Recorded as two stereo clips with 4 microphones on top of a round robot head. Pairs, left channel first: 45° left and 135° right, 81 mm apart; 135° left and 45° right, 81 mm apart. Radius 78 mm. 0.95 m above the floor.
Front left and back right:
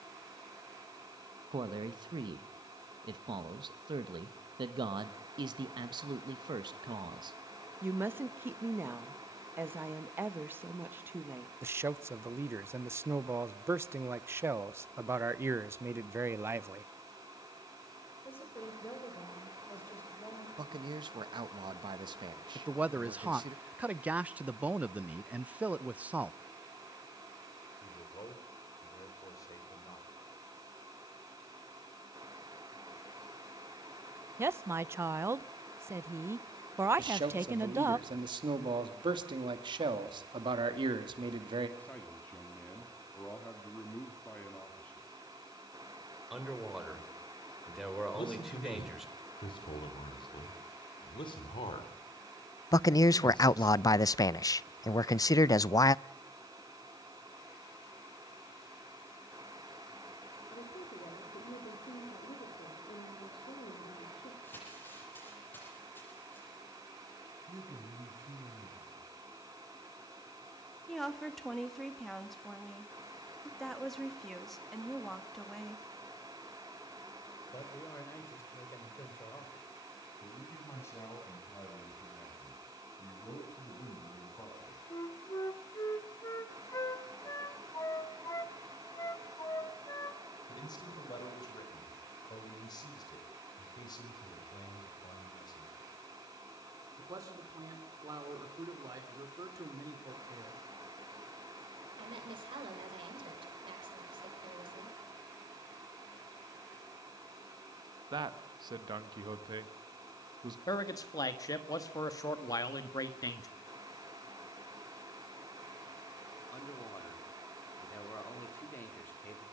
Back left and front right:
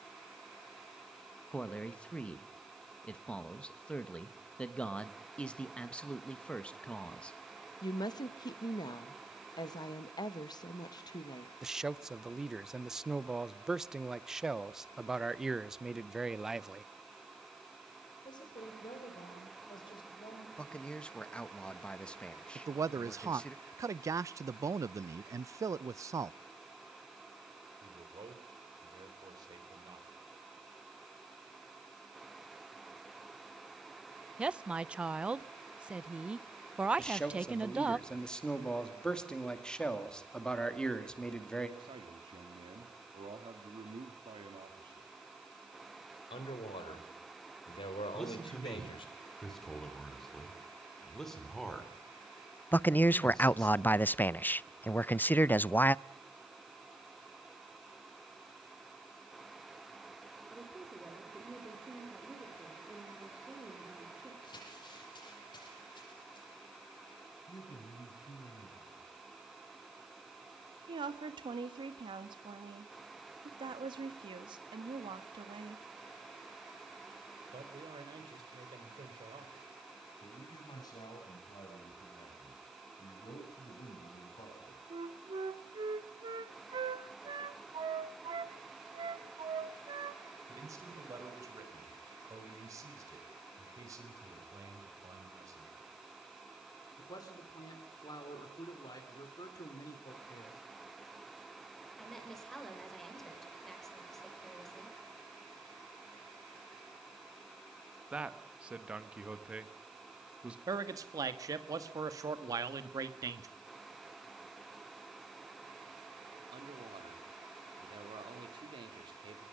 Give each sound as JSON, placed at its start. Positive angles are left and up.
{"t": 1.5, "sound": "a man speaking", "azimuth_deg": -145, "distance_m": 1.2}
{"t": 7.8, "sound": "a woman speaking", "azimuth_deg": 160, "distance_m": 1.4}
{"t": 11.6, "sound": "a man speaking", "azimuth_deg": -120, "distance_m": 0.8}
{"t": 18.2, "sound": "a woman speaking", "azimuth_deg": 110, "distance_m": 4.0}
{"t": 20.6, "sound": "a man speaking", "azimuth_deg": -145, "distance_m": 1.2}
{"t": 22.6, "sound": "a man speaking", "azimuth_deg": -70, "distance_m": 0.6}
{"t": 27.8, "sound": "a man speaking", "azimuth_deg": -5, "distance_m": 3.0}
{"t": 34.4, "sound": "a woman speaking", "azimuth_deg": -110, "distance_m": 0.7}
{"t": 37.0, "sound": "a man speaking", "azimuth_deg": -145, "distance_m": 2.5}
{"t": 41.8, "sound": "a man speaking", "azimuth_deg": -25, "distance_m": 2.5}
{"t": 46.3, "sound": "a man speaking", "azimuth_deg": 135, "distance_m": 3.5}
{"t": 48.1, "sound": "a man speaking", "azimuth_deg": 55, "distance_m": 4.5}
{"t": 52.7, "sound": "a man speaking", "azimuth_deg": 75, "distance_m": 0.5}
{"t": 60.5, "sound": "a woman speaking", "azimuth_deg": 35, "distance_m": 3.5}
{"t": 64.4, "sound": "crumpling", "azimuth_deg": 110, "distance_m": 8.5}
{"t": 67.5, "sound": "a man speaking", "azimuth_deg": 175, "distance_m": 7.0}
{"t": 70.9, "sound": "a woman speaking", "azimuth_deg": -45, "distance_m": 2.0}
{"t": 77.5, "sound": "a man speaking", "azimuth_deg": -15, "distance_m": 3.5}
{"t": 80.2, "sound": "a man speaking", "azimuth_deg": 100, "distance_m": 7.5}
{"t": 84.9, "sound": "a flute", "azimuth_deg": -10, "distance_m": 1.4}
{"t": 90.5, "sound": "a man speaking", "azimuth_deg": 10, "distance_m": 5.0}
{"t": 97.0, "sound": "a man speaking", "azimuth_deg": 180, "distance_m": 3.0}
{"t": 102.0, "sound": "a woman speaking", "azimuth_deg": -135, "distance_m": 5.0}
{"t": 108.1, "sound": "a man speaking", "azimuth_deg": -115, "distance_m": 1.6}
{"t": 110.7, "sound": "a man speaking", "azimuth_deg": 0, "distance_m": 1.7}
{"t": 116.5, "sound": "a man speaking", "azimuth_deg": -20, "distance_m": 2.5}